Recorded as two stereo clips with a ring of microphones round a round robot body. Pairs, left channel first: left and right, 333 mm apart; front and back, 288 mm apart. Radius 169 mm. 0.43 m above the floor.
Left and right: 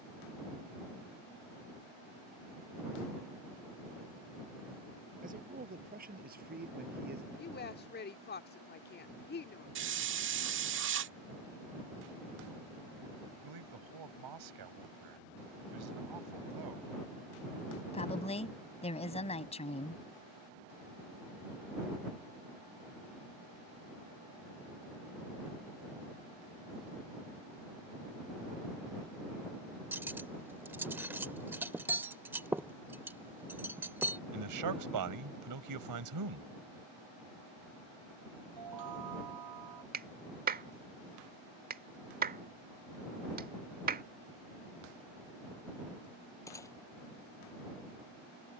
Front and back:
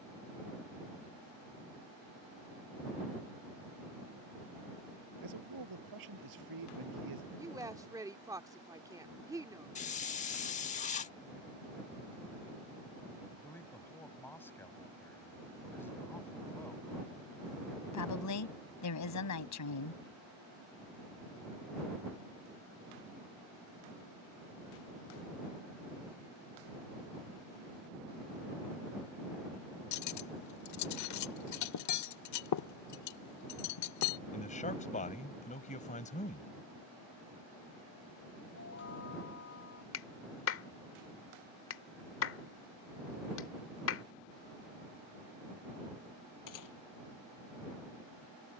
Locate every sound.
5.2 s a man speaking: 155° right; by 7.3 s 150° right
7.4 s a woman speaking: 110° left
9.8 s a hiss: 55° right
13.4 s a man speaking: 85° right
17.9 s a woman speaking: 20° left
29.9 s cutlery clinking: 5° right
34.3 s a man speaking: 65° right
38.6 s a chime: 60° right
39.9 s a clap: 30° right
46.5 s a gunshot: 10° left